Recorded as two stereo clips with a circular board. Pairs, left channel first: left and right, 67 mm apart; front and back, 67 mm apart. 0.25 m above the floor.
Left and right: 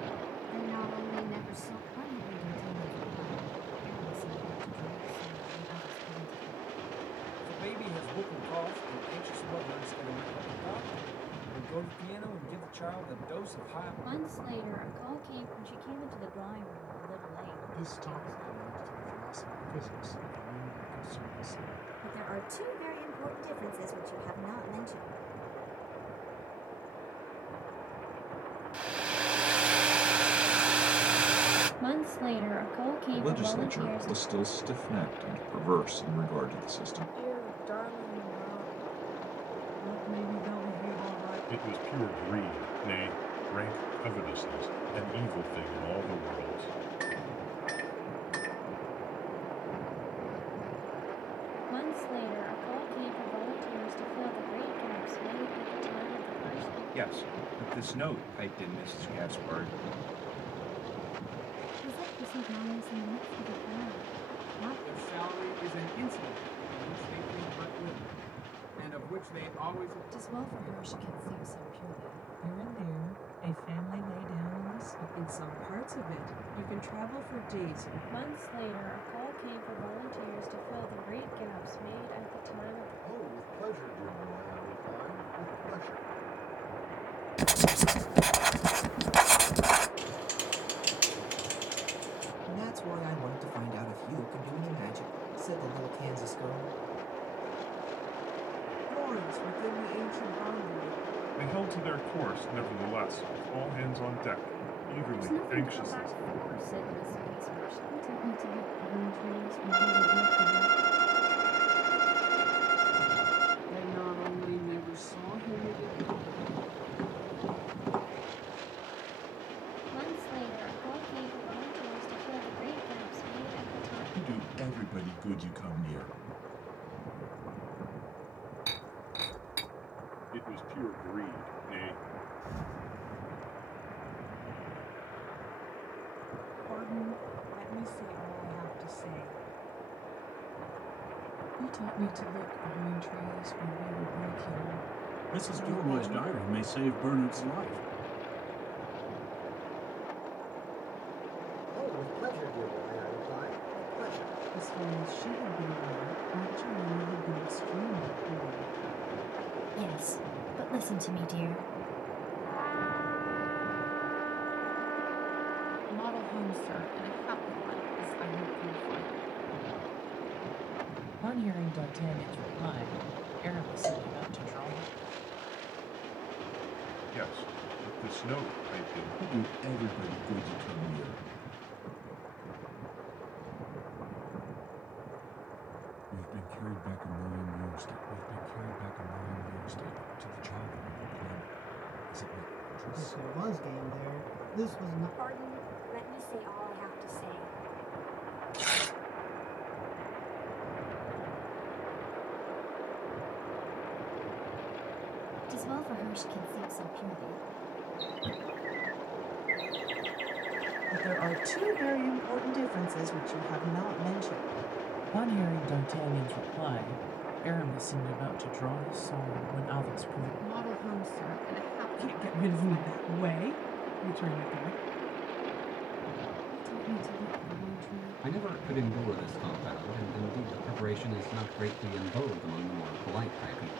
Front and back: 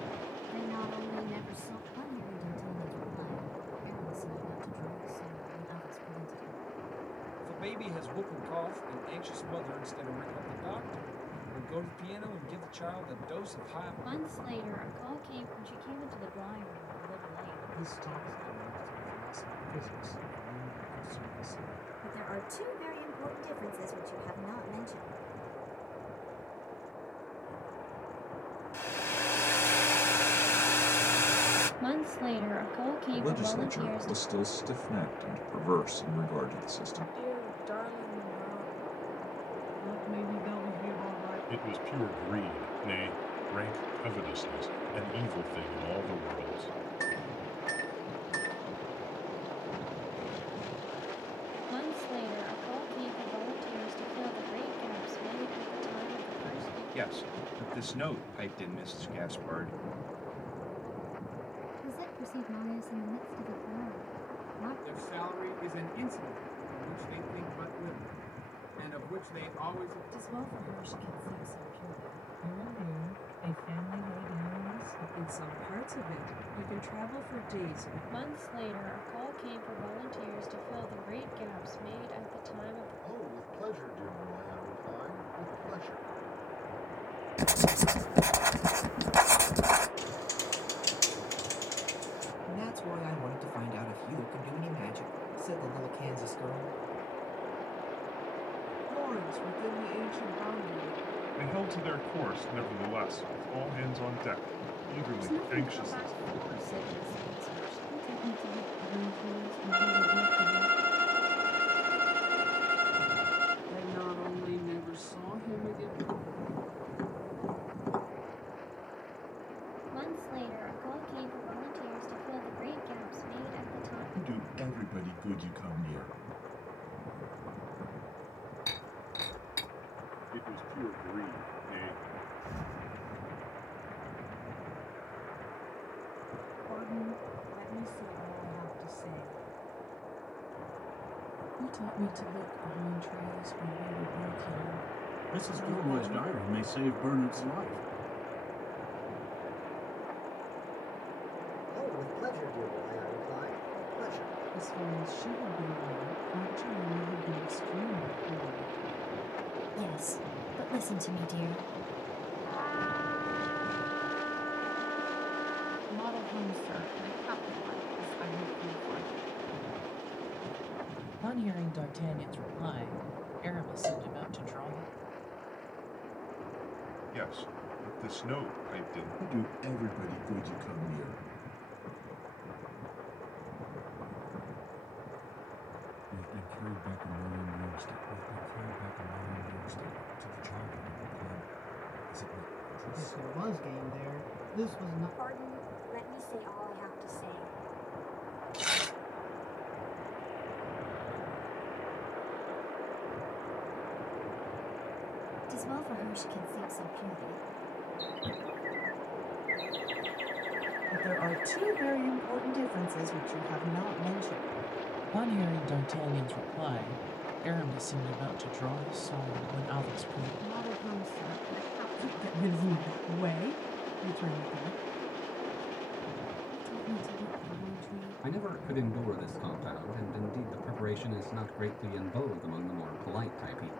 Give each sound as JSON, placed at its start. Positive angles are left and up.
{"t": 0.5, "sound": "a woman speaking", "azimuth_deg": -125, "distance_m": 1.8}
{"t": 1.9, "sound": "a woman speaking", "azimuth_deg": 25, "distance_m": 2.0}
{"t": 7.4, "sound": "a man speaking", "azimuth_deg": 100, "distance_m": 1.0}
{"t": 14.0, "sound": "a woman speaking", "azimuth_deg": -95, "distance_m": 2.0}
{"t": 15.6, "sound": "a woman speaking", "azimuth_deg": -125, "distance_m": 1.4}
{"t": 17.6, "sound": "a man speaking", "azimuth_deg": 5, "distance_m": 2.5}
{"t": 22.0, "sound": "a woman speaking", "azimuth_deg": -45, "distance_m": 2.5}
{"t": 28.7, "sound": "a hair dryer", "azimuth_deg": -30, "distance_m": 0.6}
{"t": 31.8, "sound": "a woman speaking", "azimuth_deg": -120, "distance_m": 1.1}
{"t": 33.1, "sound": "a man speaking", "azimuth_deg": -30, "distance_m": 1.8}
{"t": 37.1, "sound": "a woman speaking", "azimuth_deg": 75, "distance_m": 1.2}
{"t": 39.8, "sound": "a woman speaking", "azimuth_deg": -70, "distance_m": 2.0}
{"t": 41.5, "sound": "a man speaking", "azimuth_deg": 80, "distance_m": 1.1}
{"t": 47.0, "sound": "a microwave", "azimuth_deg": -20, "distance_m": 1.7}
{"t": 51.7, "sound": "a woman speaking", "azimuth_deg": 75, "distance_m": 1.2}
{"t": 56.9, "sound": "a man speaking", "azimuth_deg": -80, "distance_m": 1.2}
{"t": 61.8, "sound": "a woman speaking", "azimuth_deg": -40, "distance_m": 2.0}
{"t": 64.8, "sound": "a man speaking", "azimuth_deg": -45, "distance_m": 2.0}
{"t": 70.1, "sound": "a woman speaking", "azimuth_deg": 165, "distance_m": 1.0}
{"t": 72.4, "sound": "a woman speaking", "azimuth_deg": 170, "distance_m": 1.0}
{"t": 75.2, "sound": "a woman speaking", "azimuth_deg": -45, "distance_m": 2.5}
{"t": 78.1, "sound": "a woman speaking", "azimuth_deg": 75, "distance_m": 1.2}
{"t": 83.0, "sound": "a man speaking", "azimuth_deg": -110, "distance_m": 1.9}
{"t": 87.4, "sound": "writing", "azimuth_deg": 180, "distance_m": 0.6}
{"t": 90.0, "sound": "typing on a keyboard", "azimuth_deg": -30, "distance_m": 2.5}
{"t": 92.5, "sound": "a man speaking", "azimuth_deg": -65, "distance_m": 2.0}
{"t": 98.9, "sound": "a woman speaking", "azimuth_deg": -110, "distance_m": 2.0}
{"t": 101.4, "sound": "a man speaking", "azimuth_deg": 115, "distance_m": 1.2}
{"t": 105.1, "sound": "a woman speaking", "azimuth_deg": -100, "distance_m": 1.1}
{"t": 107.9, "sound": "a woman speaking", "azimuth_deg": -70, "distance_m": 1.7}
{"t": 109.7, "sound": "a violin", "azimuth_deg": 125, "distance_m": 0.9}
{"t": 113.7, "sound": "a woman speaking", "azimuth_deg": -105, "distance_m": 2.5}
{"t": 116.0, "sound": "tapping", "azimuth_deg": -10, "distance_m": 1.3}
{"t": 119.9, "sound": "a woman speaking", "azimuth_deg": 150, "distance_m": 1.0}
{"t": 124.2, "sound": "a man speaking", "azimuth_deg": 160, "distance_m": 1.1}
{"t": 128.7, "sound": "breaking glass", "azimuth_deg": -45, "distance_m": 2.5}
{"t": 130.3, "sound": "a man speaking", "azimuth_deg": 0, "distance_m": 1.7}
{"t": 132.4, "sound": "a thud", "azimuth_deg": -45, "distance_m": 2.5}
{"t": 136.7, "sound": "a woman speaking", "azimuth_deg": 0, "distance_m": 2.0}
{"t": 141.6, "sound": "a woman speaking", "azimuth_deg": -20, "distance_m": 1.2}
{"t": 145.3, "sound": "a man speaking", "azimuth_deg": 165, "distance_m": 1.5}
{"t": 151.7, "sound": "a man speaking", "azimuth_deg": -35, "distance_m": 2.5}
{"t": 154.5, "sound": "a woman speaking", "azimuth_deg": -40, "distance_m": 3.0}
{"t": 159.8, "sound": "a woman speaking", "azimuth_deg": -35, "distance_m": 1.3}
{"t": 162.4, "sound": "a trumpet", "azimuth_deg": 30, "distance_m": 1.1}
{"t": 165.9, "sound": "a woman speaking", "azimuth_deg": 125, "distance_m": 1.1}
{"t": 171.1, "sound": "a woman speaking", "azimuth_deg": -50, "distance_m": 0.9}
{"t": 173.8, "sound": "a cowbell", "azimuth_deg": 130, "distance_m": 0.9}
{"t": 177.1, "sound": "a man speaking", "azimuth_deg": 85, "distance_m": 1.2}
{"t": 179.2, "sound": "a man speaking", "azimuth_deg": -45, "distance_m": 2.0}
{"t": 186.1, "sound": "a man speaking", "azimuth_deg": -130, "distance_m": 2.0}
{"t": 188.1, "sound": "a man speaking", "azimuth_deg": 15, "distance_m": 2.5}
{"t": 193.0, "sound": "a man speaking", "azimuth_deg": -105, "distance_m": 2.5}
{"t": 195.2, "sound": "a woman speaking", "azimuth_deg": -40, "distance_m": 2.5}
{"t": 198.5, "sound": "tearing paper", "azimuth_deg": 115, "distance_m": 0.9}
{"t": 205.5, "sound": "a woman speaking", "azimuth_deg": -30, "distance_m": 1.9}
{"t": 208.0, "sound": "a bird", "azimuth_deg": -145, "distance_m": 1.7}
{"t": 210.9, "sound": "a woman speaking", "azimuth_deg": 20, "distance_m": 1.6}
{"t": 215.0, "sound": "a woman speaking", "azimuth_deg": 85, "distance_m": 1.2}
{"t": 220.4, "sound": "a woman speaking", "azimuth_deg": -35, "distance_m": 3.0}
{"t": 221.9, "sound": "a woman speaking", "azimuth_deg": 40, "distance_m": 1.8}
{"t": 226.5, "sound": "a woman speaking", "azimuth_deg": -50, "distance_m": 2.5}
{"t": 228.2, "sound": "a man speaking", "azimuth_deg": -30, "distance_m": 1.3}